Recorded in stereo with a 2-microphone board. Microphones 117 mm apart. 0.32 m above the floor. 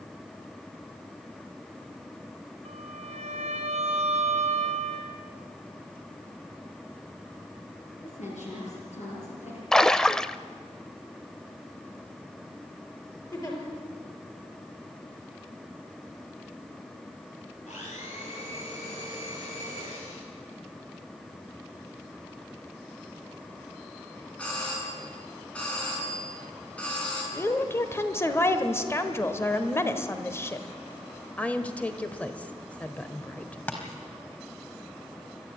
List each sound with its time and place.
2.6 s a violin: 80° right, 2.5 m
8.0 s a woman speaking: 75° left (ahead or behind), 6.5 m
9.7 s a splash: 5° left (ahead or behind), 0.6 m
13.3 s a giggle: 30° left (ahead or behind), 4.5 m
17.7 s a blender: 85° left, 8 m
24.4 s a doorbell: 10° left (ahead or behind), 5.5 m
27.3 s a woman speaking: 20° left (ahead or behind), 1.3 m
31.4 s a woman speaking: 10° left (ahead or behind), 1.2 m
33.7 s tapping: 15° left (ahead or behind), 3.5 m